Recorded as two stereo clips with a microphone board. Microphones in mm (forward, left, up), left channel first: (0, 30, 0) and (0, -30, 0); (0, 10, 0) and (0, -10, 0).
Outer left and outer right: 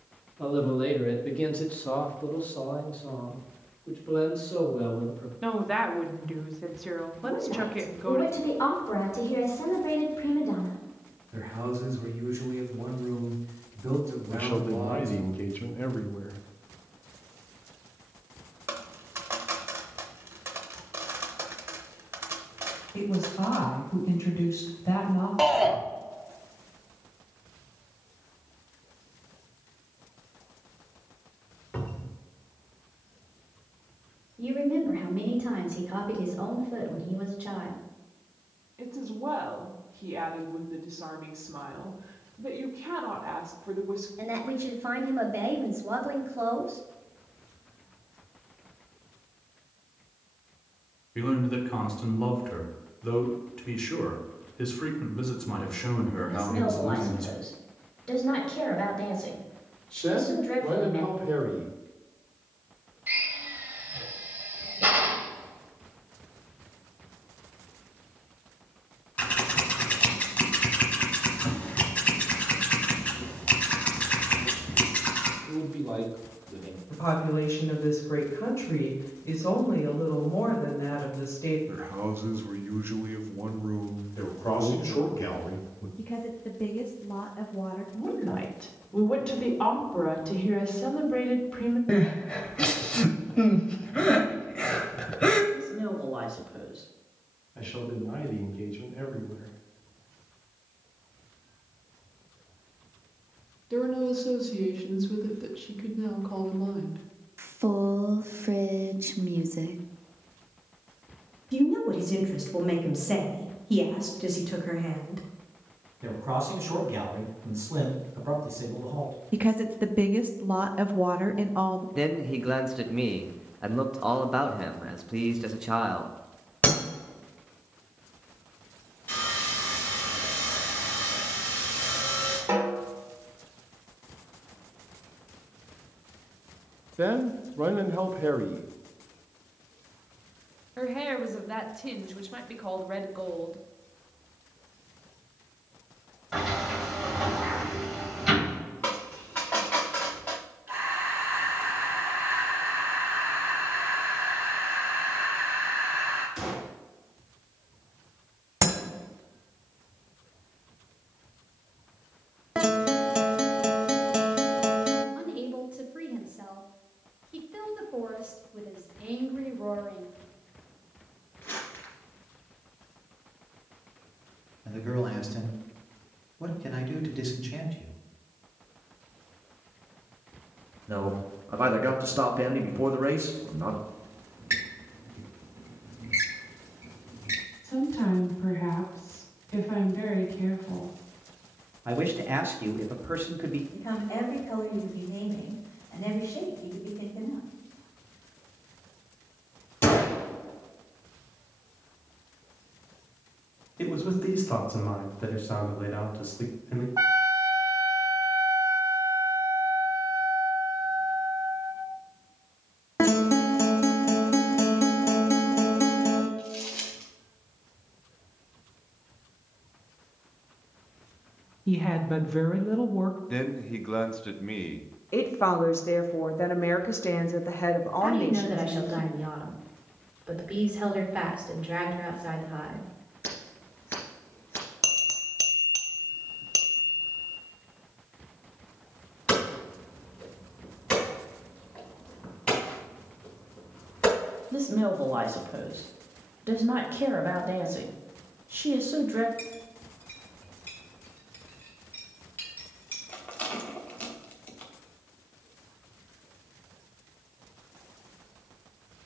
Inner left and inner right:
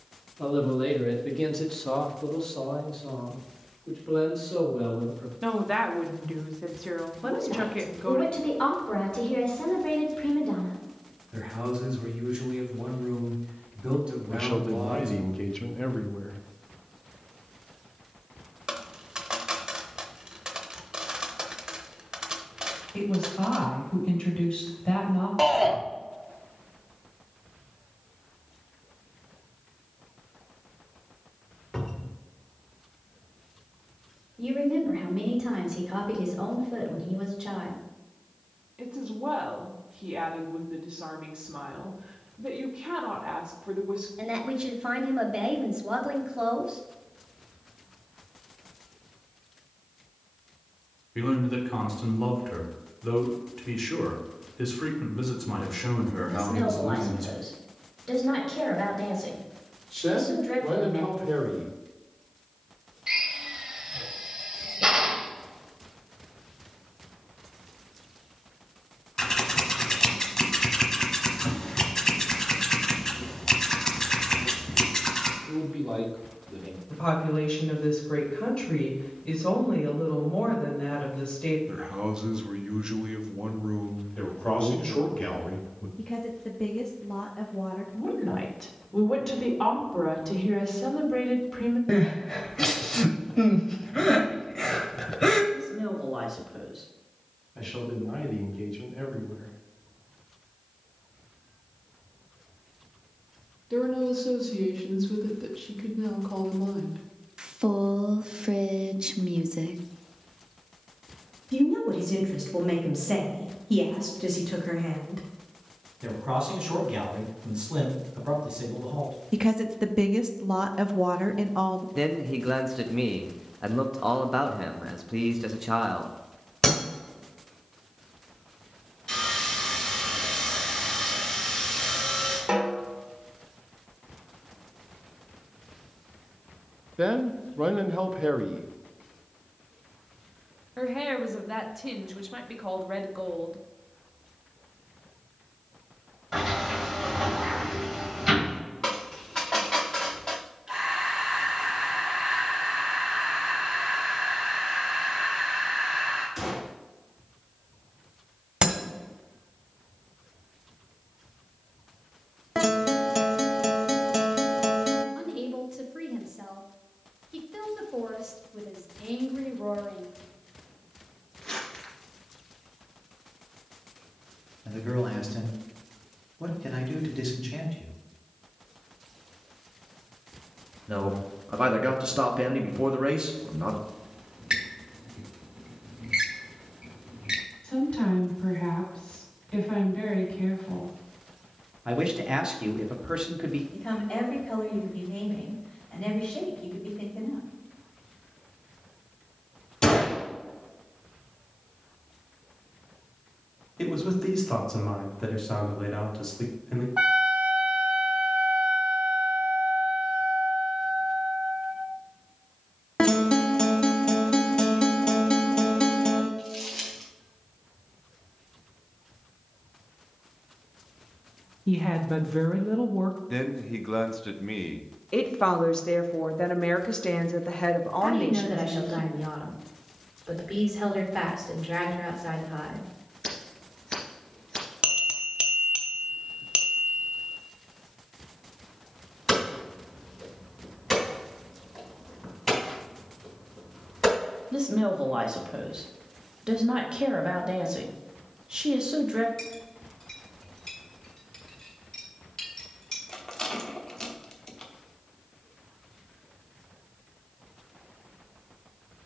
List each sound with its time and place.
0.4 s a man speaking: 5° left (ahead or behind), 1.6 m; by 5.3 s 20° left (ahead or behind), 3.5 m
5.4 s a woman speaking: centre (ahead or behind), 0.9 m
7.2 s a woman speaking: 60° left (ahead or behind), 2 m
11.3 s a man speaking: 55° right (ahead or behind), 2 m
14.3 s a man speaking: 30° left (ahead or behind), 0.8 m
18.7 s a dropped coin: 45° right (ahead or behind), 0.8 m
22.9 s a woman speaking: 60° left (ahead or behind), 3 m
25.4 s a shout: 5° right (ahead or behind), 1.1 m
31.7 s a cupboard door: 30° left (ahead or behind), 1.4 m
34.4 s a woman speaking: 25° right (ahead or behind), 2.5 m
38.8 s a woman speaking: 50° right (ahead or behind), 1.5 m
44.2 s a woman speaking: 45° right (ahead or behind), 1.2 m
51.1 s a man speaking: 10° left (ahead or behind), 1.8 m
56.3 s a woman speaking: 15° left (ahead or behind), 2.5 m
60.0 s a man speaking: 30° right (ahead or behind), 1.8 m
63.1 s a drill: 35° right (ahead or behind), 1.1 m
69.2 s scissors: 25° left (ahead or behind), 1.1 m
75.5 s a man speaking: 10° right (ahead or behind), 1.3 m
76.9 s a woman speaking: 55° left (ahead or behind), 3 m
81.7 s a man speaking: 40° right (ahead or behind), 0.9 m
84.2 s a man speaking: 70° left (ahead or behind), 2.5 m
86.0 s a woman speaking: 30° left (ahead or behind), 0.7 m
87.9 s a woman speaking: 15° left (ahead or behind), 1.9 m
91.9 s crying: 15° left (ahead or behind), 1.1 m
95.5 s a woman speaking: 15° right (ahead or behind), 2.5 m
97.5 s a man speaking: 15° left (ahead or behind), 2.5 m
103.7 s a woman speaking: centre (ahead or behind), 1.4 m
107.4 s a woman speaking: 45° right (ahead or behind), 0.6 m
111.5 s a woman speaking: 5° right (ahead or behind), 1.3 m
116.0 s a man speaking: 55° right (ahead or behind), 2.5 m
119.3 s a woman speaking: 25° right (ahead or behind), 0.7 m
122.0 s a man speaking: 10° right (ahead or behind), 0.6 m
126.6 s breaking glass: 25° left (ahead or behind), 1.5 m
129.1 s sawing: 35° left (ahead or behind), 3 m
132.5 s a snare drum: 45° right (ahead or behind), 1.4 m
137.0 s a man speaking: 35° right (ahead or behind), 0.5 m
140.8 s a woman speaking: 5° right (ahead or behind), 0.9 m
146.3 s a sliding door: 5° right (ahead or behind), 2.5 m
148.8 s a dropped coin: 30° left (ahead or behind), 3 m
150.7 s breathing: 35° right (ahead or behind), 2.5 m
156.4 s a gunshot: 5° right (ahead or behind), 2 m
158.6 s breaking glass: 65° right (ahead or behind), 1.4 m
162.6 s a guitar: 15° right (ahead or behind), 0.6 m
165.2 s a woman speaking: 20° right (ahead or behind), 1.2 m
171.4 s crumpling: 35° left (ahead or behind), 2.5 m
174.7 s a man speaking: centre (ahead or behind), 1.8 m
180.9 s a man speaking: 45° right (ahead or behind), 0.9 m
183.8 s a squeak: 50° right (ahead or behind), 1.1 m
187.6 s a woman speaking: 55° left (ahead or behind), 3 m
191.8 s a man speaking: 40° right (ahead or behind), 1.1 m
193.7 s a woman speaking: 75° left (ahead or behind), 3 m
199.8 s a gunshot: 40° left (ahead or behind), 3 m
203.8 s a man speaking: 30° left (ahead or behind), 1.9 m
207.0 s a trumpet: 60° right (ahead or behind), 0.6 m
213.0 s a guitar: 50° left (ahead or behind), 0.8 m
216.4 s crumpling: 15° left (ahead or behind), 2.5 m
221.7 s a woman speaking: 5° left (ahead or behind), 0.6 m
223.3 s a man speaking: 15° left (ahead or behind), 0.7 m
225.1 s a woman speaking: 50° left (ahead or behind), 0.8 m
228.0 s a woman speaking: 20° right (ahead or behind), 2 m
233.2 s scissors: 40° left (ahead or behind), 2.5 m
234.8 s a bell: 70° right (ahead or behind), 0.6 m
239.3 s hammering: 20° left (ahead or behind), 3.5 m
244.5 s a woman speaking: 40° right (ahead or behind), 1.2 m
249.4 s a clink: 35° left (ahead or behind), 2.0 m
253.1 s a rattle: 30° left (ahead or behind), 1.1 m